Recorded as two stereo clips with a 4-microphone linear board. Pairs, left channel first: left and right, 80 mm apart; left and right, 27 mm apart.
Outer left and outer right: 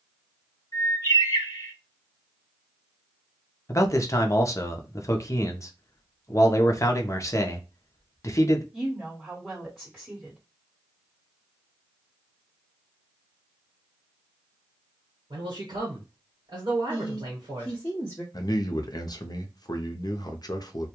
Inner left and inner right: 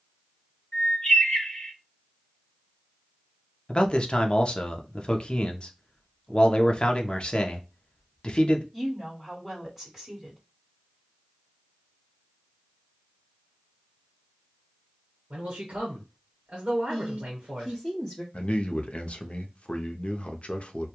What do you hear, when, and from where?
0.7 s a bird: 45° left (ahead or behind), 0.9 m
3.7 s a man speaking: 40° left (ahead or behind), 0.5 m
8.7 s a woman speaking: 10° right (ahead or behind), 1.3 m
15.3 s a man speaking: 70° right (ahead or behind), 1.1 m
16.9 s a woman speaking: 20° left (ahead or behind), 0.8 m
18.3 s a man speaking: 55° left (ahead or behind), 0.5 m